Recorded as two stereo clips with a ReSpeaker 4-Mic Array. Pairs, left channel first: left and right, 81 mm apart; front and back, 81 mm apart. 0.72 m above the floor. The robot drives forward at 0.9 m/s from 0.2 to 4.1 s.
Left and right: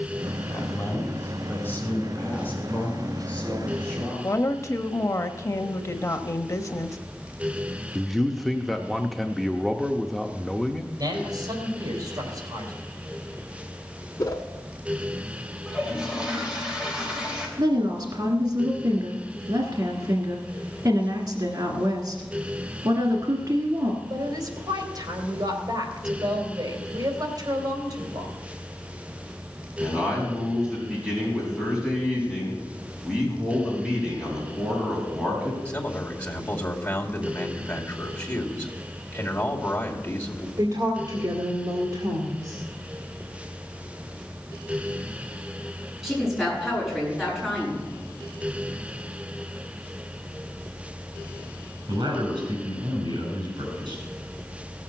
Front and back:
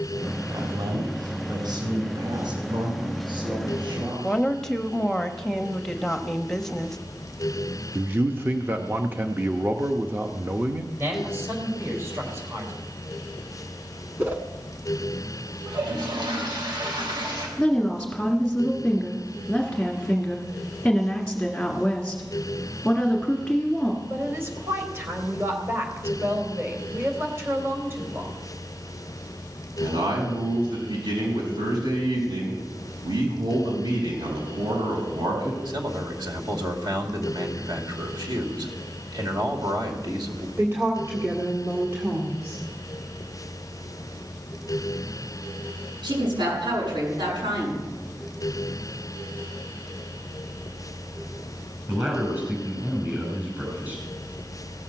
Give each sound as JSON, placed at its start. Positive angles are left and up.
{"t": 0.5, "sound": "a man speaking", "azimuth_deg": 150, "distance_m": 3.0}
{"t": 4.2, "sound": "a woman speaking", "azimuth_deg": 80, "distance_m": 0.9}
{"t": 8.0, "sound": "a man speaking", "azimuth_deg": 180, "distance_m": 0.7}
{"t": 11.0, "sound": "a man speaking", "azimuth_deg": -125, "distance_m": 4.0}
{"t": 14.2, "sound": "a whoosh", "azimuth_deg": 120, "distance_m": 1.0}
{"t": 15.7, "sound": "a toilet flushing", "azimuth_deg": -170, "distance_m": 3.0}
{"t": 17.6, "sound": "a woman speaking", "azimuth_deg": -80, "distance_m": 1.7}
{"t": 24.1, "sound": "a woman speaking", "azimuth_deg": -120, "distance_m": 2.5}
{"t": 29.8, "sound": "a man speaking", "azimuth_deg": -170, "distance_m": 5.5}
{"t": 35.6, "sound": "a man speaking", "azimuth_deg": 160, "distance_m": 2.5}
{"t": 40.6, "sound": "a woman speaking", "azimuth_deg": -125, "distance_m": 2.0}
{"t": 46.0, "sound": "a woman speaking", "azimuth_deg": 180, "distance_m": 7.0}
{"t": 51.9, "sound": "a man speaking", "azimuth_deg": -115, "distance_m": 6.0}